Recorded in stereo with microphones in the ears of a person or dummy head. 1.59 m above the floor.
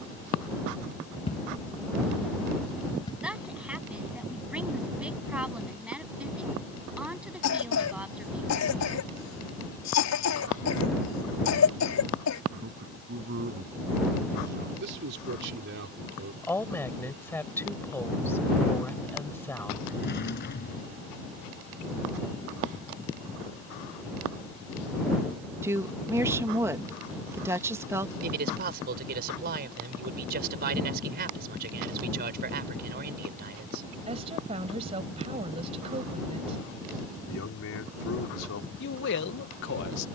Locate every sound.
1.3 s footsteps: 30° left (ahead or behind); by 3.1 s 20° left (ahead or behind)
3.2 s a woman speaking: 10° right (ahead or behind)
7.4 s a cough: 80° left
12.6 s a man speaking: 50° right (ahead or behind)
14.8 s a man speaking: 65° right (ahead or behind)
16.4 s a woman speaking: 10° left (ahead or behind)
19.9 s a drawer: 50° left (ahead or behind)
25.6 s a woman speaking: 20° right (ahead or behind)
28.2 s a man speaking: 55° right (ahead or behind)
34.1 s a woman speaking: 35° right (ahead or behind)
37.3 s a man speaking: 70° left (ahead or behind)
38.8 s a man speaking: 60° left (ahead or behind)